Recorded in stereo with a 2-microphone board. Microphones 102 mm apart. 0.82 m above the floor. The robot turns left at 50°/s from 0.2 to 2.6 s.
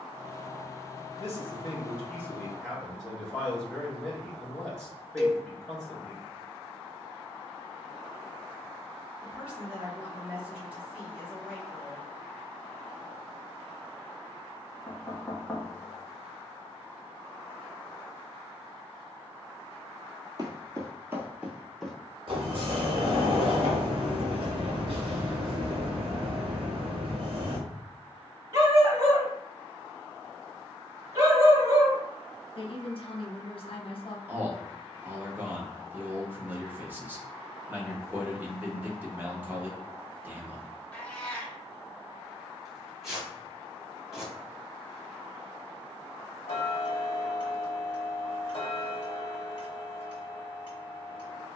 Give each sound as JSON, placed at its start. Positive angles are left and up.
{"t": 1.2, "sound": "a man speaking", "azimuth_deg": 75, "distance_m": 1.6}
{"t": 5.2, "sound": "a cowbell", "side_deg": -25, "distance_m": 0.8}
{"t": 9.2, "sound": "a woman speaking", "side_deg": -10, "distance_m": 1.6}
{"t": 14.9, "sound": "knocking", "side_deg": 5, "distance_m": 1.2}
{"t": 20.4, "sound": "footsteps", "side_deg": -40, "distance_m": 1.0}
{"t": 22.3, "sound": "a sliding door", "side_deg": -55, "distance_m": 0.9}
{"t": 28.5, "sound": "a dog barking", "side_deg": -35, "distance_m": 1.1}
{"t": 32.5, "sound": "a woman speaking", "side_deg": 55, "distance_m": 0.7}
{"t": 34.3, "sound": "a man speaking", "side_deg": -15, "distance_m": 0.8}
{"t": 40.9, "sound": "a cat meowing", "side_deg": 10, "distance_m": 0.6}
{"t": 42.6, "sound": "tearing paper", "side_deg": -5, "distance_m": 1.4}
{"t": 46.5, "sound": "ticking", "side_deg": 55, "distance_m": 0.8}